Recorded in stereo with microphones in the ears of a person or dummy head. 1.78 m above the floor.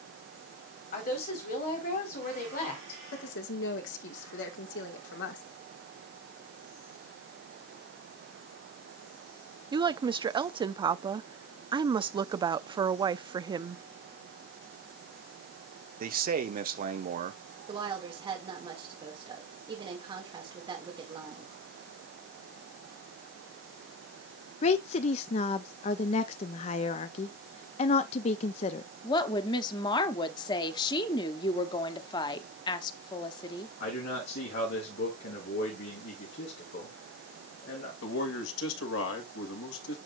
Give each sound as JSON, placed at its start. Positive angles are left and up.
{"t": 0.9, "sound": "a woman speaking", "side_deg": 55, "distance_m": 4.5}
{"t": 3.1, "sound": "a woman speaking", "side_deg": 70, "distance_m": 2.0}
{"t": 9.7, "sound": "a woman speaking", "side_deg": -25, "distance_m": 0.5}
{"t": 16.0, "sound": "a man speaking", "side_deg": -45, "distance_m": 1.0}
{"t": 17.7, "sound": "a woman speaking", "side_deg": -25, "distance_m": 2.5}
{"t": 24.6, "sound": "a woman speaking", "side_deg": 40, "distance_m": 0.6}
{"t": 29.0, "sound": "a woman speaking", "side_deg": 25, "distance_m": 0.9}
{"t": 33.8, "sound": "a man speaking", "side_deg": 60, "distance_m": 4.0}
{"t": 38.0, "sound": "a man speaking", "side_deg": 85, "distance_m": 2.5}